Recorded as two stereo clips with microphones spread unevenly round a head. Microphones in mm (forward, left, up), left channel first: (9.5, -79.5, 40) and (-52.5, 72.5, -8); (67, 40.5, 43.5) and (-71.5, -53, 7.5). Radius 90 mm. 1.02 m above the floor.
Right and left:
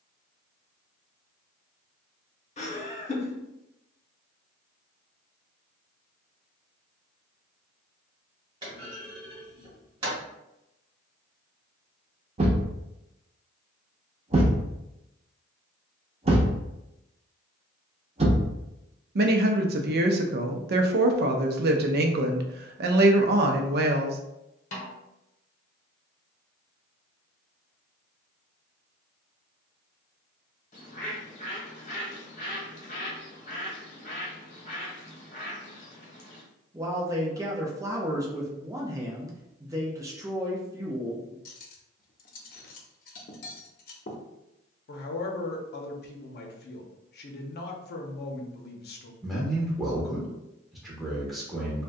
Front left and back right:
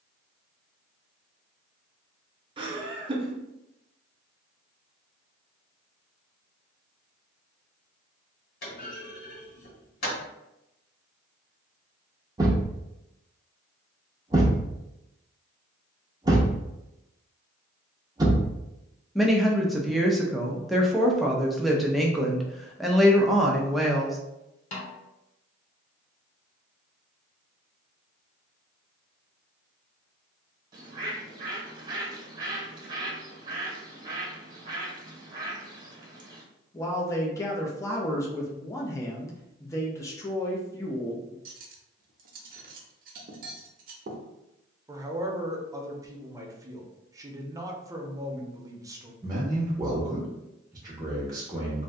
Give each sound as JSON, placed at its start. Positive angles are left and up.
{"t": 2.6, "sound": "laughter", "azimuth_deg": -120, "distance_m": 0.8}
{"t": 8.6, "sound": "a clunk", "azimuth_deg": 60, "distance_m": 1.7}
{"t": 12.4, "sound": "a thud", "azimuth_deg": 145, "distance_m": 0.6}
{"t": 19.1, "sound": "a woman speaking", "azimuth_deg": 125, "distance_m": 0.6}
{"t": 24.7, "sound": "a snare drum", "azimuth_deg": -20, "distance_m": 0.7}
{"t": 30.7, "sound": "a bird", "azimuth_deg": -115, "distance_m": 1.0}
{"t": 36.7, "sound": "a man speaking", "azimuth_deg": 115, "distance_m": 0.7}
{"t": 41.5, "sound": "cutlery clinking", "azimuth_deg": -105, "distance_m": 0.6}
{"t": 44.9, "sound": "a man speaking", "azimuth_deg": -90, "distance_m": 0.7}
{"t": 49.2, "sound": "a man speaking", "azimuth_deg": 180, "distance_m": 0.8}